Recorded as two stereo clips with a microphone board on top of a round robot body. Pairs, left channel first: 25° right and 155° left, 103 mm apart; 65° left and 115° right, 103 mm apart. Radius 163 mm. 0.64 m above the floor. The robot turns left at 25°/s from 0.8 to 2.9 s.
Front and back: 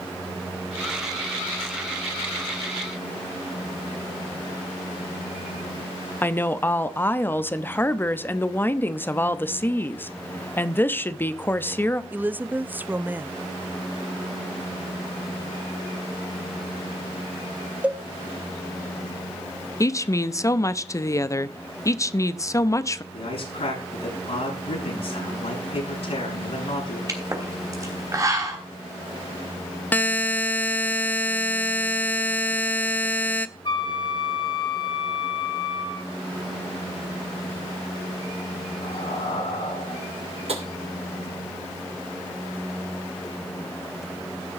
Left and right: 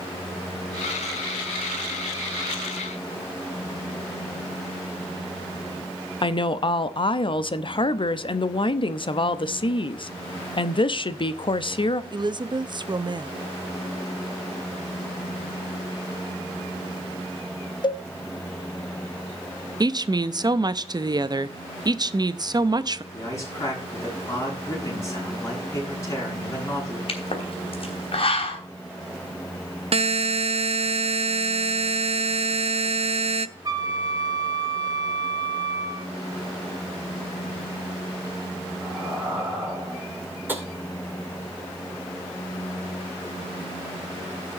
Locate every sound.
6.2 s a woman speaking: 45° left, 1.1 m
12.1 s a woman speaking: 135° right, 0.7 m
17.8 s a cowbell: 85° left, 1.4 m
19.8 s a woman speaking: 75° right, 0.9 m
23.1 s a man speaking: 5° left, 8.5 m
27.1 s a pop: 100° left, 3.5 m
29.9 s a buzzer: 95° right, 0.8 m
33.6 s a flute: 60° right, 3 m
38.8 s breathing: 30° right, 7 m
40.5 s tapping: 175° left, 2.5 m